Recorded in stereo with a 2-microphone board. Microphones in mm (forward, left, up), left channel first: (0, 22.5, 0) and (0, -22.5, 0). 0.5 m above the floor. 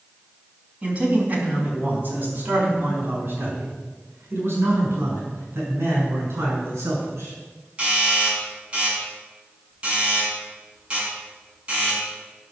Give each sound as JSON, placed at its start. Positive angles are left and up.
{"t": 0.8, "sound": "a man speaking", "side_deg": -25, "distance_m": 5.0}
{"t": 7.8, "sound": "a doorbell", "side_deg": -25, "distance_m": 6.0}